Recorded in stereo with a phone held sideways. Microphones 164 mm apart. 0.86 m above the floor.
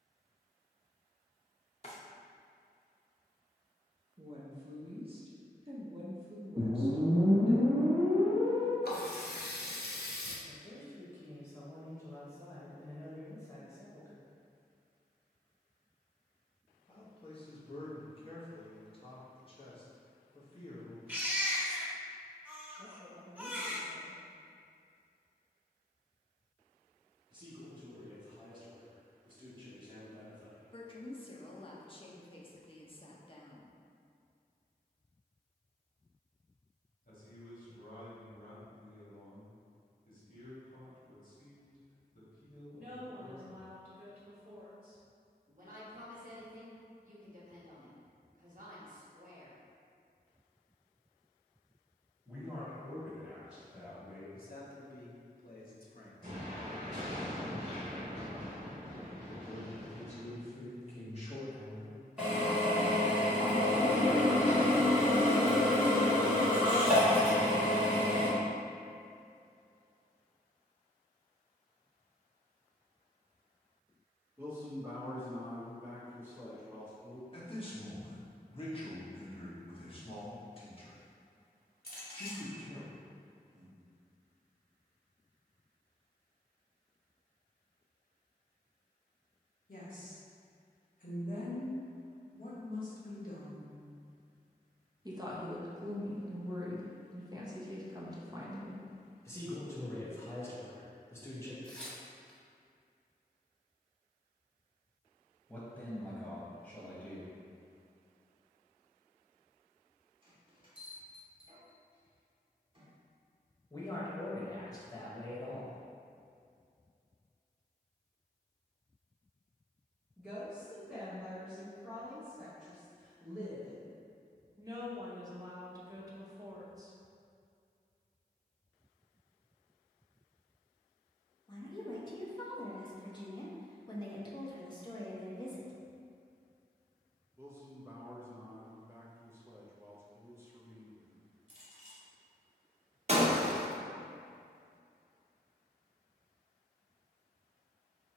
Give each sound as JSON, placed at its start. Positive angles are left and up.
{"t": 1.8, "sound": "a drawer", "side_deg": 40, "distance_m": 0.6}
{"t": 4.2, "sound": "a woman speaking", "side_deg": -35, "distance_m": 0.6}
{"t": 6.6, "sound": "a whoosh", "side_deg": -20, "distance_m": 1.4}
{"t": 8.8, "sound": "a running tap", "side_deg": 75, "distance_m": 0.6}
{"t": 10.5, "sound": "a man speaking", "side_deg": 15, "distance_m": 1.0}
{"t": 16.9, "sound": "a man speaking", "side_deg": 35, "distance_m": 1.0}
{"t": 21.1, "sound": "a baby crying", "side_deg": -10, "distance_m": 0.6}
{"t": 22.8, "sound": "a woman speaking", "side_deg": -50, "distance_m": 0.6}
{"t": 27.3, "sound": "a man speaking", "side_deg": -30, "distance_m": 1.2}
{"t": 30.7, "sound": "a woman speaking", "side_deg": 35, "distance_m": 0.5}
{"t": 37.0, "sound": "a man speaking", "side_deg": 60, "distance_m": 1.5}
{"t": 42.7, "sound": "a woman speaking", "side_deg": -45, "distance_m": 1.0}
{"t": 45.5, "sound": "a woman speaking", "side_deg": -55, "distance_m": 1.0}
{"t": 52.2, "sound": "a man speaking", "side_deg": -5, "distance_m": 1.7}
{"t": 54.3, "sound": "a man speaking", "side_deg": 60, "distance_m": 0.7}
{"t": 56.2, "sound": "an explosion", "side_deg": -50, "distance_m": 1.3}
{"t": 59.3, "sound": "a man speaking", "side_deg": 40, "distance_m": 1.3}
{"t": 62.2, "sound": "a drill", "side_deg": -5, "distance_m": 1.7}
{"t": 74.4, "sound": "a man speaking", "side_deg": -15, "distance_m": 1.4}
{"t": 77.3, "sound": "a man speaking", "side_deg": 35, "distance_m": 0.8}
{"t": 81.8, "sound": "a clink", "side_deg": 65, "distance_m": 1.0}
{"t": 83.5, "sound": "breathing", "side_deg": -45, "distance_m": 0.7}
{"t": 89.7, "sound": "a woman speaking", "side_deg": 55, "distance_m": 1.1}
{"t": 95.0, "sound": "a woman speaking", "side_deg": -25, "distance_m": 0.7}
{"t": 99.2, "sound": "a man speaking", "side_deg": 15, "distance_m": 0.9}
{"t": 101.7, "sound": "tearing paper", "side_deg": 5, "distance_m": 0.8}
{"t": 105.5, "sound": "a man speaking", "side_deg": 10, "distance_m": 0.8}
{"t": 110.2, "sound": "a bell", "side_deg": -30, "distance_m": 0.9}
{"t": 113.7, "sound": "a man speaking", "side_deg": 20, "distance_m": 0.9}
{"t": 120.2, "sound": "a woman speaking", "side_deg": -5, "distance_m": 1.0}
{"t": 124.6, "sound": "a woman speaking", "side_deg": -25, "distance_m": 0.6}
{"t": 131.5, "sound": "a woman speaking", "side_deg": 25, "distance_m": 0.7}
{"t": 137.4, "sound": "a man speaking", "side_deg": -15, "distance_m": 0.7}
{"t": 141.5, "sound": "a clink", "side_deg": -45, "distance_m": 2.0}
{"t": 143.1, "sound": "breaking glass", "side_deg": -40, "distance_m": 0.5}